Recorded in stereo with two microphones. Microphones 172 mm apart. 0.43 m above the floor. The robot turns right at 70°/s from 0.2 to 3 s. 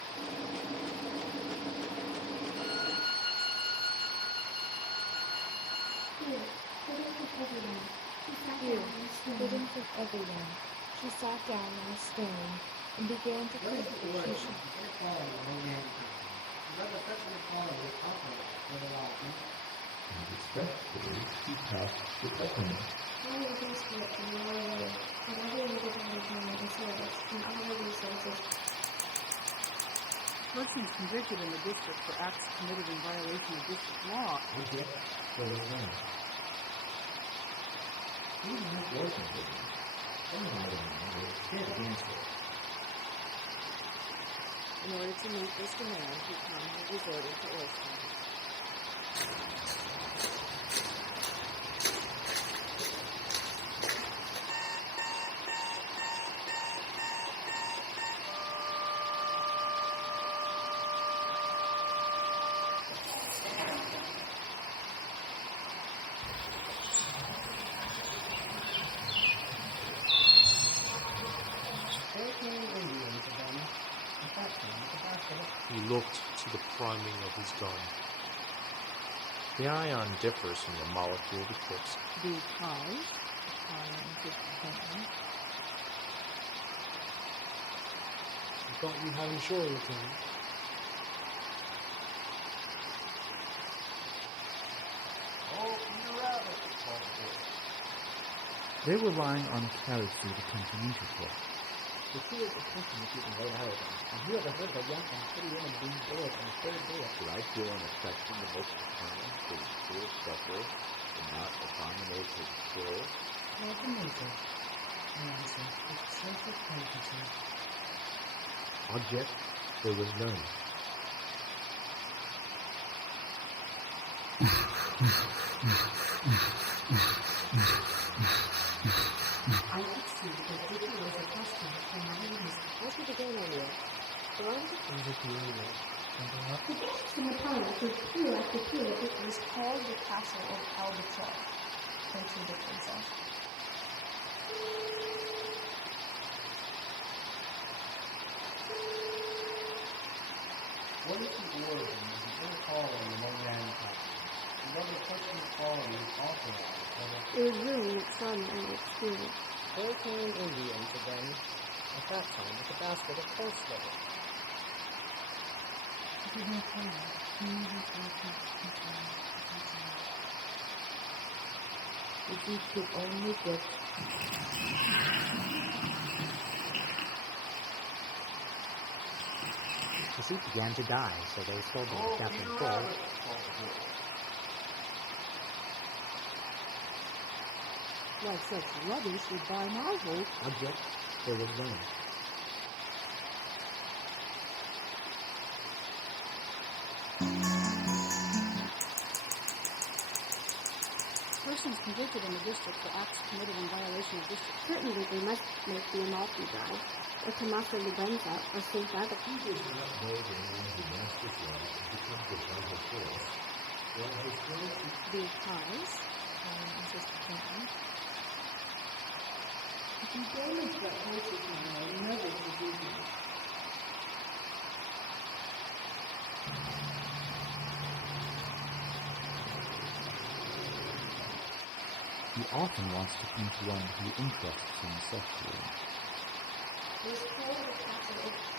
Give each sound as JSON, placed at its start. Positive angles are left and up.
{"t": 2.5, "sound": "a violin", "azimuth_deg": -100, "distance_m": 1.3}
{"t": 6.2, "sound": "a woman speaking", "side_deg": 80, "distance_m": 5.5}
{"t": 8.6, "sound": "a woman speaking", "side_deg": -35, "distance_m": 1.2}
{"t": 13.6, "sound": "a man speaking", "side_deg": 75, "distance_m": 5.0}
{"t": 20.1, "sound": "a man speaking", "side_deg": 65, "distance_m": 8.5}
{"t": 23.1, "sound": "a woman speaking", "side_deg": 20, "distance_m": 7.0}
{"t": 28.5, "sound": "scissors", "side_deg": -85, "distance_m": 1.9}
{"t": 30.5, "sound": "a woman speaking", "side_deg": 10, "distance_m": 0.9}
{"t": 34.5, "sound": "a man speaking", "side_deg": 50, "distance_m": 5.5}
{"t": 38.4, "sound": "a man speaking", "side_deg": 65, "distance_m": 8.5}
{"t": 44.8, "sound": "a woman speaking", "side_deg": 15, "distance_m": 1.3}
{"t": 49.1, "sound": "footsteps", "side_deg": 65, "distance_m": 7.0}
{"t": 54.5, "sound": "an alarm clock", "side_deg": -20, "distance_m": 3.0}
{"t": 58.2, "sound": "a flute", "side_deg": -40, "distance_m": 2.5}
{"t": 62.9, "sound": "dishes clattering", "side_deg": 50, "distance_m": 7.0}
{"t": 66.2, "sound": "a bird", "side_deg": 30, "distance_m": 1.6}
{"t": 72.1, "sound": "a man speaking", "side_deg": -60, "distance_m": 1.9}
{"t": 75.7, "sound": "a man speaking", "side_deg": 0, "distance_m": 0.7}
{"t": 79.6, "sound": "a man speaking", "side_deg": -5, "distance_m": 1.0}
{"t": 82.2, "sound": "a woman speaking", "side_deg": 10, "distance_m": 0.8}
{"t": 88.7, "sound": "a man speaking", "side_deg": -5, "distance_m": 1.4}
{"t": 95.5, "sound": "a man speaking", "side_deg": -15, "distance_m": 3.0}
{"t": 98.8, "sound": "a man speaking", "side_deg": -10, "distance_m": 0.9}
{"t": 102.1, "sound": "a man speaking", "side_deg": 20, "distance_m": 1.8}
{"t": 107.2, "sound": "a man speaking", "side_deg": 5, "distance_m": 1.5}
{"t": 113.6, "sound": "a woman speaking", "side_deg": 60, "distance_m": 2.5}
{"t": 118.9, "sound": "a man speaking", "side_deg": 5, "distance_m": 1.1}
{"t": 124.4, "sound": "breathing", "side_deg": -70, "distance_m": 1.7}
{"t": 129.7, "sound": "a woman speaking", "side_deg": 15, "distance_m": 5.5}
{"t": 132.8, "sound": "a woman speaking", "side_deg": -35, "distance_m": 1.5}
{"t": 134.9, "sound": "a woman speaking", "side_deg": -30, "distance_m": 1.7}
{"t": 136.7, "sound": "a woman speaking", "side_deg": 5, "distance_m": 7.5}
{"t": 139.2, "sound": "a woman speaking", "side_deg": -20, "distance_m": 3.0}
{"t": 144.5, "sound": "a phone ringing", "side_deg": 0, "distance_m": 5.0}
{"t": 151.0, "sound": "a man speaking", "side_deg": 50, "distance_m": 3.5}
{"t": 157.3, "sound": "a woman speaking", "side_deg": -15, "distance_m": 1.2}
{"t": 159.8, "sound": "a man speaking", "side_deg": -30, "distance_m": 1.3}
{"t": 166.2, "sound": "a woman speaking", "side_deg": -60, "distance_m": 3.5}
{"t": 172.3, "sound": "a woman speaking", "side_deg": -25, "distance_m": 1.2}
{"t": 174.0, "sound": "a sliding door", "side_deg": 50, "distance_m": 10.0}
{"t": 180.2, "sound": "a man speaking", "side_deg": -20, "distance_m": 0.8}
{"t": 181.9, "sound": "a man speaking", "side_deg": 5, "distance_m": 3.5}
{"t": 188.2, "sound": "a woman speaking", "side_deg": -20, "distance_m": 0.8}
{"t": 190.4, "sound": "a man speaking", "side_deg": 30, "distance_m": 1.1}
{"t": 197.2, "sound": "a guitar", "side_deg": -20, "distance_m": 0.7}
{"t": 198.8, "sound": "scissors", "side_deg": -15, "distance_m": 3.5}
{"t": 201.4, "sound": "a woman speaking", "side_deg": 30, "distance_m": 0.8}
{"t": 204.6, "sound": "a woman speaking", "side_deg": -20, "distance_m": 1.0}
{"t": 209.3, "sound": "a man speaking", "side_deg": -30, "distance_m": 6.5}
{"t": 215.1, "sound": "a woman speaking", "side_deg": 35, "distance_m": 1.0}
{"t": 220.0, "sound": "a woman speaking", "side_deg": -65, "distance_m": 5.5}
{"t": 226.5, "sound": "footsteps", "side_deg": 25, "distance_m": 2.5}
{"t": 232.3, "sound": "a man speaking", "side_deg": 25, "distance_m": 0.8}
{"t": 237.0, "sound": "a woman speaking", "side_deg": 85, "distance_m": 9.5}